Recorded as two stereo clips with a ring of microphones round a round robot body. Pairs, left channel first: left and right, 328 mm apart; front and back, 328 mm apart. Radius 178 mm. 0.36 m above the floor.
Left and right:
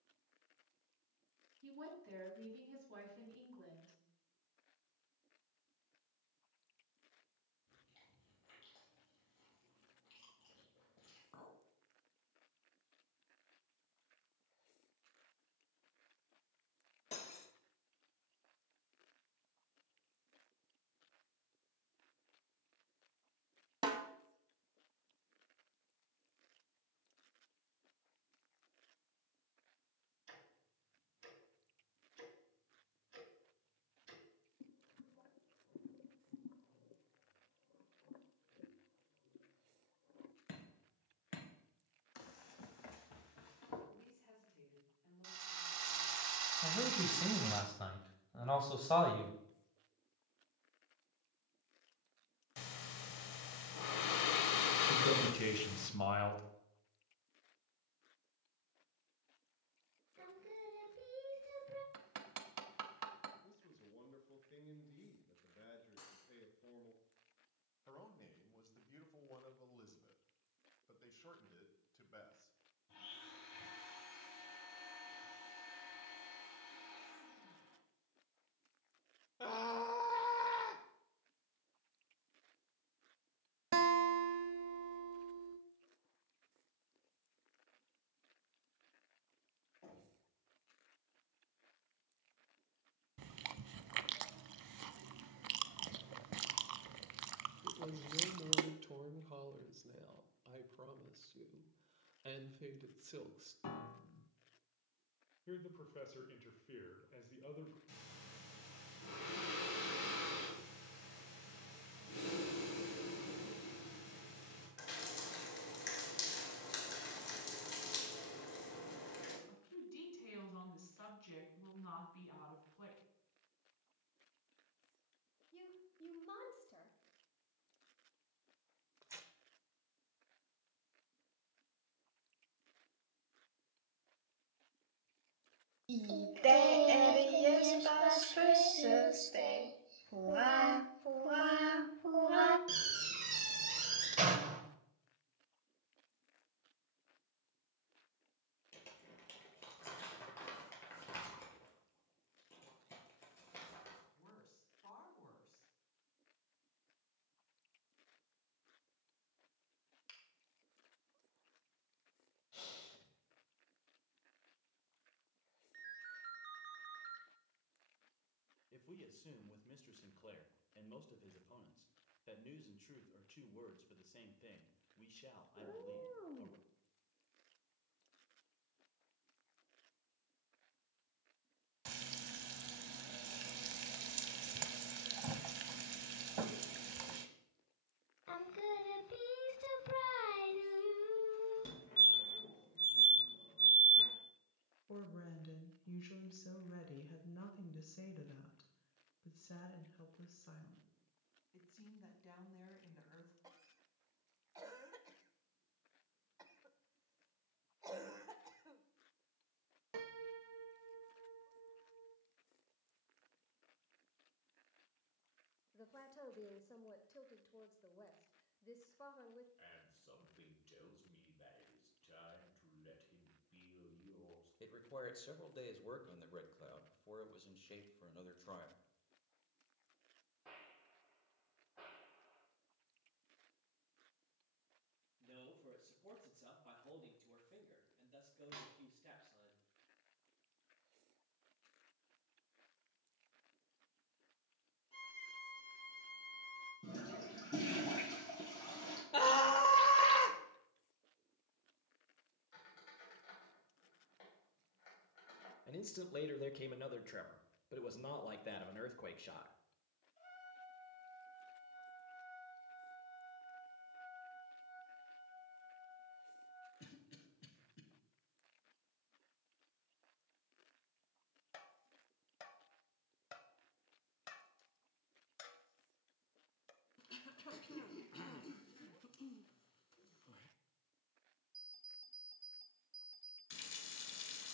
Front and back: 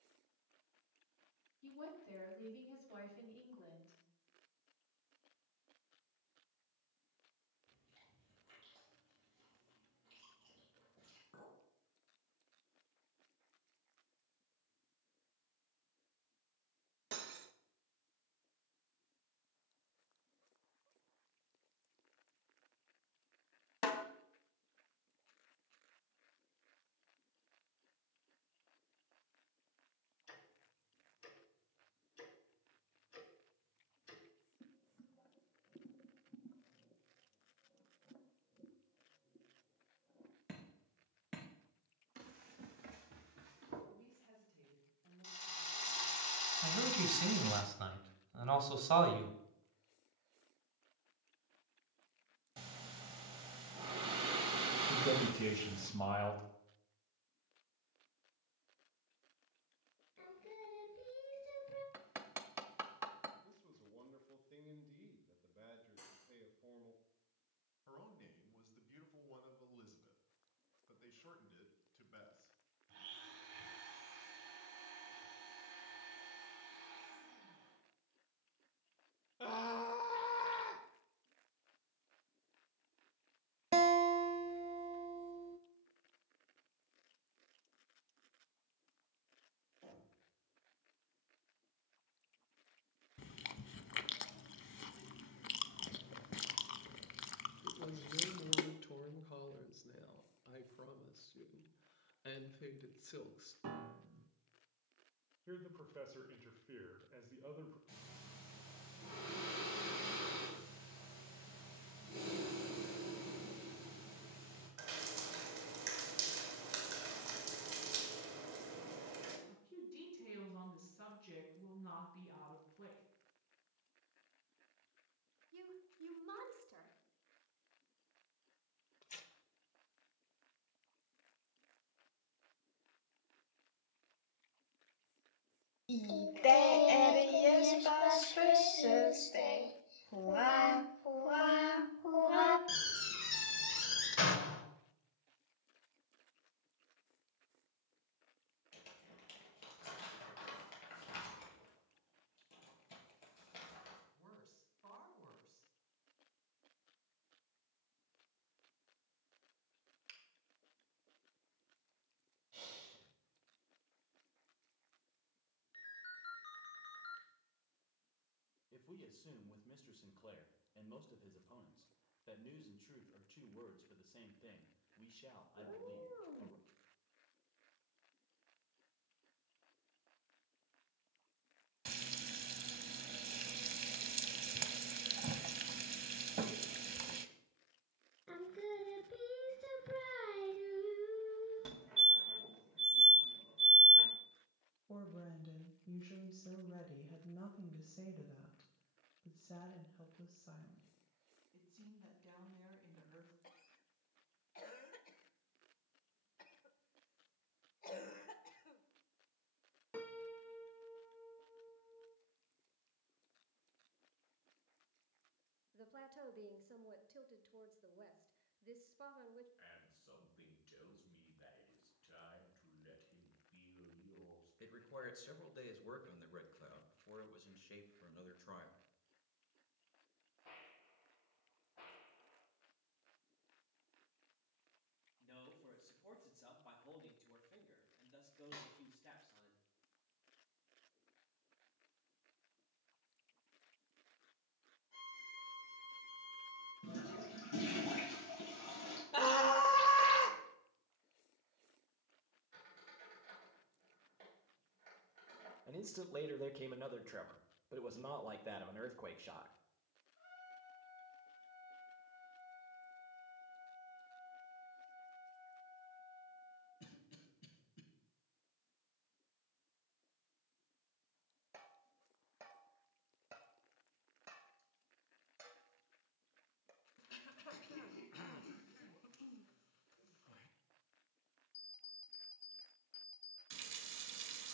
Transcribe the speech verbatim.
He went there, leaving his wife in England. I heard you singing last night, and also saw you. The deputation smiled. I'm gonna be surprised. This was a wonderful thing indeed, that the Badger should pay a formal... Her own name was the beautiful one of Elizabeth, but they shortened it to Bess. It was no more torn collars now, I promise you, and faded silks. Here the professor interfered as the other... A few details on the subject will not be out of place. You, you monster! Ideias para as precious day. Hurrah, hurrah, hurrah. Worse, far worse. If we assume with Mister Sinclair and most of his opponents that news and truth are two words for the same thing, we shall, I believe, I'm gonna be surprised. Poor Brandon, usually so ready, had nothing to say to that, but sat in helpless silence. It seemed that down there in the earth... The plateau being somewhat tilted towards the west, this spot on which... And something tells me that it is time to let him feel yours. It required several days' work on the Red Cloud before it was in shape for another trial. No, for it supports itself by holding to her finger, and thus goes a few steps on it. An instant later there came another tremor, but it was not like that of an earthquake shock.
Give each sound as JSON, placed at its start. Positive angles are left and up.
{"t": 1.6, "sound": "a woman speaking", "azimuth_deg": -35, "distance_m": 7.5}
{"t": 7.7, "sound": "chewing", "azimuth_deg": 105, "distance_m": 6.5}
{"t": 11.3, "sound": "a clink", "azimuth_deg": 60, "distance_m": 1.9}
{"t": 17.1, "sound": "cutlery clinking", "azimuth_deg": 150, "distance_m": 0.5}
{"t": 23.8, "sound": "a snare drum", "azimuth_deg": -15, "distance_m": 1.5}
{"t": 30.3, "sound": "ticking", "azimuth_deg": -45, "distance_m": 2.5}
{"t": 34.6, "sound": "boiling", "azimuth_deg": 85, "distance_m": 0.5}
{"t": 40.5, "sound": "hammering", "azimuth_deg": 90, "distance_m": 2.0}
{"t": 42.1, "sound": "running footsteps", "azimuth_deg": 110, "distance_m": 1.4}
{"t": 43.9, "sound": "a woman speaking", "azimuth_deg": 120, "distance_m": 7.0}
{"t": 45.2, "sound": "a drill", "azimuth_deg": -65, "distance_m": 1.7}
{"t": 46.6, "sound": "a man speaking", "azimuth_deg": 165, "distance_m": 1.6}
{"t": 52.6, "sound": "breathing", "azimuth_deg": 105, "distance_m": 0.8}
{"t": 54.9, "sound": "a man speaking", "azimuth_deg": 80, "distance_m": 1.9}
{"t": 60.2, "sound": "singing", "azimuth_deg": -35, "distance_m": 1.8}
{"t": 61.9, "sound": "hammering", "azimuth_deg": -100, "distance_m": 0.9}
{"t": 63.4, "sound": "a man speaking", "azimuth_deg": 125, "distance_m": 1.2}
{"t": 66.0, "sound": "cutlery clinking", "azimuth_deg": 70, "distance_m": 2.0}
{"t": 67.9, "sound": "a man speaking", "azimuth_deg": 15, "distance_m": 1.9}
{"t": 72.9, "sound": "a blender", "azimuth_deg": 130, "distance_m": 2.0}
{"t": 79.4, "sound": "a scream", "azimuth_deg": 40, "distance_m": 0.8}
{"t": 83.7, "sound": "a guitar", "azimuth_deg": -115, "distance_m": 0.7}
{"t": 89.8, "sound": "knocking", "azimuth_deg": 95, "distance_m": 7.5}
{"t": 93.2, "sound": "chewing", "azimuth_deg": -55, "distance_m": 0.5}
{"t": 97.6, "sound": "a woman speaking", "azimuth_deg": -30, "distance_m": 1.0}
{"t": 103.6, "sound": "a piano", "azimuth_deg": 130, "distance_m": 0.5}
{"t": 105.5, "sound": "a man speaking", "azimuth_deg": 115, "distance_m": 1.1}
{"t": 107.9, "sound": "breathing", "azimuth_deg": 65, "distance_m": 5.5}
{"t": 114.8, "sound": "dripping", "azimuth_deg": 140, "distance_m": 2.0}
{"t": 119.5, "sound": "a woman speaking", "azimuth_deg": 65, "distance_m": 4.5}
{"t": 125.5, "sound": "a woman speaking", "azimuth_deg": 160, "distance_m": 1.1}
{"t": 129.0, "sound": "tearing paper", "azimuth_deg": -20, "distance_m": 0.7}
{"t": 135.9, "sound": "singing", "azimuth_deg": -35, "distance_m": 0.7}
{"t": 142.7, "sound": "a door slam", "azimuth_deg": -30, "distance_m": 1.2}
{"t": 148.7, "sound": "crumpling", "azimuth_deg": 10, "distance_m": 3.0}
{"t": 154.2, "sound": "a woman speaking", "azimuth_deg": 140, "distance_m": 2.5}
{"t": 160.1, "sound": "a finger snap", "azimuth_deg": 155, "distance_m": 1.4}
{"t": 162.5, "sound": "breathing", "azimuth_deg": 115, "distance_m": 1.7}
{"t": 165.7, "sound": "a ringtone", "azimuth_deg": -70, "distance_m": 2.5}
{"t": 168.7, "sound": "a man speaking", "azimuth_deg": 55, "distance_m": 1.1}
{"t": 175.6, "sound": "a cat meowing", "azimuth_deg": 5, "distance_m": 1.5}
{"t": 181.8, "sound": "frying", "azimuth_deg": -115, "distance_m": 1.0}
{"t": 188.3, "sound": "singing", "azimuth_deg": 90, "distance_m": 0.5}
{"t": 191.7, "sound": "a fire alarm", "azimuth_deg": 95, "distance_m": 2.5}
{"t": 194.9, "sound": "a woman speaking", "azimuth_deg": 75, "distance_m": 1.2}
{"t": 201.5, "sound": "a woman speaking", "azimuth_deg": 105, "distance_m": 3.0}
{"t": 203.4, "sound": "a cough", "azimuth_deg": -25, "distance_m": 0.9}
{"t": 209.9, "sound": "a piano", "azimuth_deg": -85, "distance_m": 0.6}
{"t": 215.7, "sound": "a woman speaking", "azimuth_deg": 160, "distance_m": 1.0}
{"t": 219.6, "sound": "a man speaking", "azimuth_deg": 20, "distance_m": 4.5}
{"t": 224.6, "sound": "a man speaking", "azimuth_deg": 25, "distance_m": 1.3}
{"t": 230.4, "sound": "a gunshot", "azimuth_deg": -5, "distance_m": 7.5}
{"t": 235.2, "sound": "a man speaking", "azimuth_deg": -25, "distance_m": 6.5}
{"t": 238.5, "sound": "a snare drum", "azimuth_deg": -60, "distance_m": 3.0}
{"t": 244.9, "sound": "a violin", "azimuth_deg": 15, "distance_m": 4.0}
{"t": 246.8, "sound": "a toilet flushing", "azimuth_deg": 15, "distance_m": 4.0}
{"t": 249.1, "sound": "a scream", "azimuth_deg": 45, "distance_m": 1.4}
{"t": 252.5, "sound": "a squeak", "azimuth_deg": 110, "distance_m": 7.0}
{"t": 255.7, "sound": "a man speaking", "azimuth_deg": 105, "distance_m": 0.9}
{"t": 260.2, "sound": "a trumpet", "azimuth_deg": 30, "distance_m": 1.4}
{"t": 266.8, "sound": "a cough", "azimuth_deg": 40, "distance_m": 2.0}
{"t": 271.5, "sound": "tapping", "azimuth_deg": 95, "distance_m": 1.0}
{"t": 277.0, "sound": "throat clearing", "azimuth_deg": 15, "distance_m": 1.0}
{"t": 281.5, "sound": "an alarm clock", "azimuth_deg": -25, "distance_m": 1.3}
{"t": 283.5, "sound": "a running tap", "azimuth_deg": 135, "distance_m": 0.8}